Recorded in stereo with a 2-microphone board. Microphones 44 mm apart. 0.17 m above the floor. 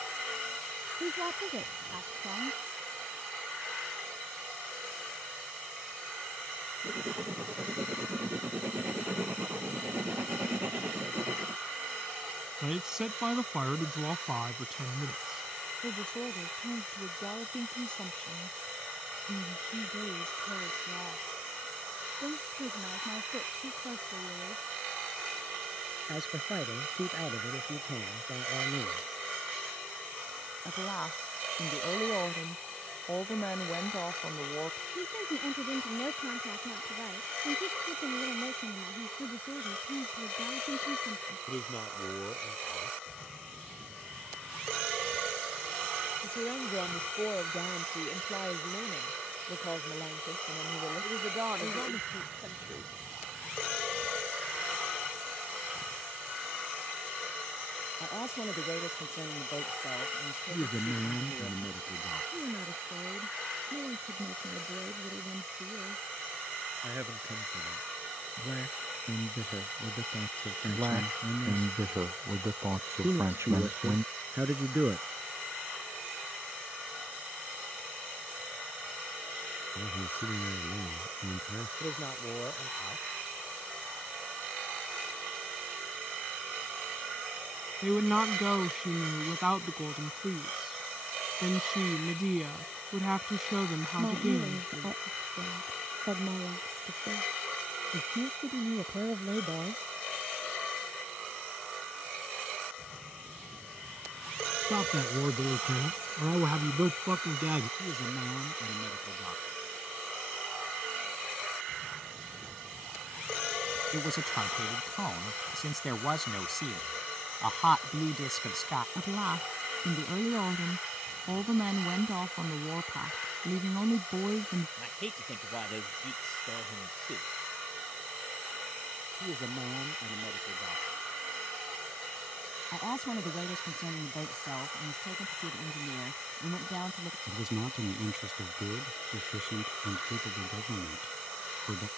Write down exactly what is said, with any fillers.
Please watch as it casts on. Let it set by the fire to draw five or ten minutes. The disorder turns to a galloping consumption, and in two days perish lost. Don't scrutinize my foot too closely, Lily. As for fighting, keep out of it if you can, by all means. At last, in the early autumn, all the men went off on the war. He says he entered into no contract not to fight, and keeps slipping little notes into my head. The disorder turns to a galloping consumption. It is not war and peace. To surrender on the score of gallantry implies learning, recalls Melanchthus in Amulet. It is the dawn of the eighteenth century. I asked one of the waiters concerning the boat itself, and was told he is a man and a medical doctor. We are not afraid. No one could make my brave little one fear. I haven't come for that. Black and bitter were the thoughts of Frenchmen. Black when they and bitter were the thoughts of Frenchmen. When... How did you do it? While he is sitting there alone, the entire... It is not war and us. They would not go, she knew, without the golden fleece. Then she, Medea, would have to show them how my to gain the fleece. My ears are excellent, said Marlanx to Phil. Is Hugh fitting you a pair of low bars? Stop that, roared the lieutenant, or I will have you both fucking gagged. He is a man and a medical doctor. It was a truncated cone, since there was no ceiling. A hot blue disk of sky. At last, in the early autumn, all the men went off on the warpath, leaving only boys and... I hate to think of why those geeks stole him, too. He is a man and a medical doctor. I asked one of the waiters concerning the boat itself, and was taken to see the engineer, and went down to look... It was not in the interest of good, efficient, and capable government for the...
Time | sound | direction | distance
1.0 | a woman speaking | 75° right (ahead or behind) | ?
6.8 | writing | 50° right (ahead or behind) | ?
12.6 | a man speaking | 15° right (ahead or behind) | ?
15.8 | a woman speaking | 25° left (ahead or behind) | ?
22.2 | a woman speaking | 65° right (ahead or behind) | ?
26.1 | a man speaking | 5° right (ahead or behind) | ?
30.6 | a woman speaking | 30° left (ahead or behind) | ?
35.0 | a woman speaking | 35° left (ahead or behind) | ?
39.2 | a woman speaking | 45° left (ahead or behind) | ?
41.5 | a man speaking | 30° left (ahead or behind) | ?
46.2 | a woman speaking | 30° left (ahead or behind) | ?
51.0 | a woman speaking | 50° right (ahead or behind) | ?
58.0 | a woman speaking | 70° left (ahead or behind) | ?
60.5 | a man speaking | 30° left (ahead or behind) | ?
62.3 | a woman speaking | 55° right (ahead or behind) | ?
66.8 | a man speaking | 60° right (ahead or behind) | ?
68.4 | a man speaking | 30° left (ahead or behind) | ?
70.7 | a man speaking | 85° right | ?
73.0 | a man speaking | 50° right (ahead or behind) | ?
79.8 | a man speaking | 50° left (ahead or behind) | ?
81.8 | a man speaking | 65° left (ahead or behind) | ?
87.8 | a woman speaking | 10° right (ahead or behind) | ?
94.0 | a woman speaking | 75° right (ahead or behind) | ?
97.9 | a man speaking | 55° right (ahead or behind) | ?
104.6 | a man speaking | 40° right (ahead or behind) | ?
107.8 | a man speaking | centre (ahead or behind) | ?
113.9 | a man speaking | 5° left (ahead or behind) | ?
119.0 | a woman speaking | 30° right (ahead or behind) | ?
124.8 | a man speaking | 15° left (ahead or behind) | ?
129.2 | a man speaking | 70° right (ahead or behind) | ?
132.7 | a woman speaking | 15° left (ahead or behind) | ?
137.3 | a man speaking | 15° right (ahead or behind) | ?